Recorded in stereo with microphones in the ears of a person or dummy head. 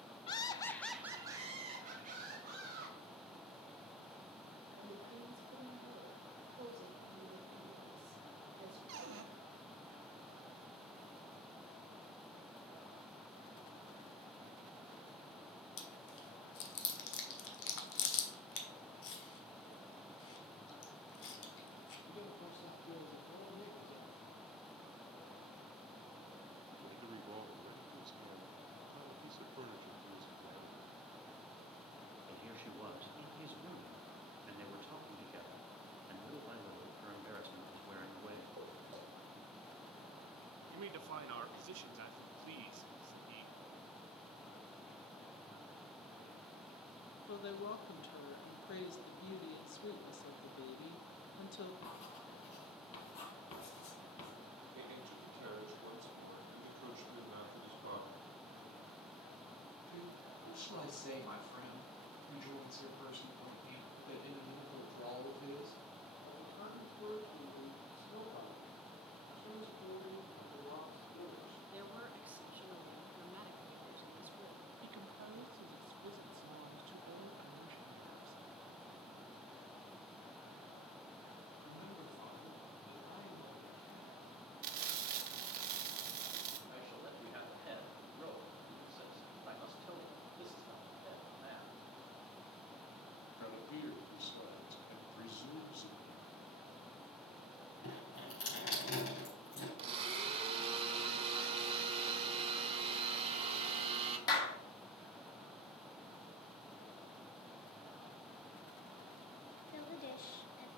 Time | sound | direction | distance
0.3 | laughter | 25° left (ahead or behind) | 0.7 m
4.8 | a woman speaking | 30° right (ahead or behind) | 1.8 m
8.9 | a cupboard door | 70° right (ahead or behind) | 0.9 m
15.8 | chewing | 65° left (ahead or behind) | 1.4 m
22.1 | a man speaking | 30° left (ahead or behind) | 0.8 m
26.7 | a man speaking | 25° right (ahead or behind) | 0.6 m
32.3 | a man speaking | 10° right (ahead or behind) | 1.2 m
38.6 | footsteps | 20° right (ahead or behind) | 1.7 m
40.7 | a man speaking | 75° right (ahead or behind) | 0.5 m
47.3 | a woman speaking | 65° left (ahead or behind) | 1.0 m
51.8 | writing | 35° left (ahead or behind) | 3.5 m
54.8 | a man speaking | 65° right (ahead or behind) | 1.8 m
59.9 | a woman speaking | 65° left (ahead or behind) | 5 m
66.2 | a man speaking | 45° left (ahead or behind) | 2.5 m
71.7 | a woman speaking | 10° right (ahead or behind) | 0.8 m
74.8 | a woman speaking | 60° right (ahead or behind) | 0.5 m
81.6 | a man speaking | 20° left (ahead or behind) | 3 m
84.6 | frying | 50° right (ahead or behind) | 1.1 m
86.7 | a man speaking | 5° right (ahead or behind) | 1.9 m
93.4 | a man speaking | 70° left (ahead or behind) | 1.6 m
97.8 | dripping | 85° left | 5 m
99.8 | a blender | 30° right (ahead or behind) | 1.4 m
104.3 | a clap | 25° left (ahead or behind) | 1.8 m
109.7 | a woman speaking | 45° left (ahead or behind) | 0.8 m